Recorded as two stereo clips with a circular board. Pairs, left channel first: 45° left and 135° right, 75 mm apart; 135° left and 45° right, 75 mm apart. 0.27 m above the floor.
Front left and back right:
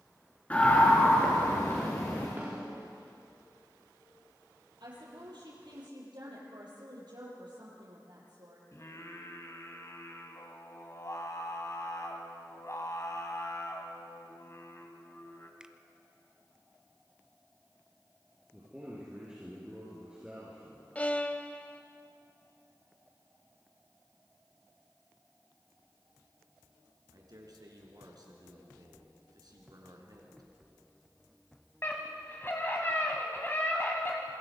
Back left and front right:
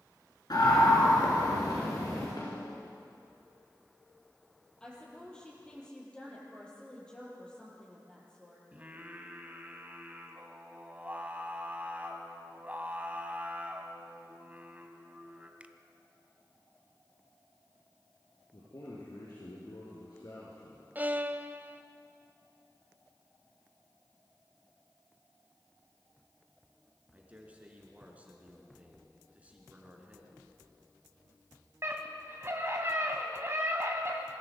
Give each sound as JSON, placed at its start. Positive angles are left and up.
{"t": 0.5, "sound": "a scream", "azimuth_deg": 115, "distance_m": 3.0}
{"t": 2.4, "sound": "a snare drum", "azimuth_deg": 165, "distance_m": 6.0}
{"t": 4.8, "sound": "a woman speaking", "azimuth_deg": -150, "distance_m": 6.5}
{"t": 8.7, "sound": "singing", "azimuth_deg": 15, "distance_m": 2.0}
{"t": 15.6, "sound": "a finger snap", "azimuth_deg": -75, "distance_m": 0.8}
{"t": 18.5, "sound": "a man speaking", "azimuth_deg": 150, "distance_m": 5.0}
{"t": 20.9, "sound": "a violin", "azimuth_deg": -10, "distance_m": 0.9}
{"t": 27.1, "sound": "a man speaking", "azimuth_deg": -115, "distance_m": 3.5}
{"t": 31.8, "sound": "a scream", "azimuth_deg": -5, "distance_m": 1.6}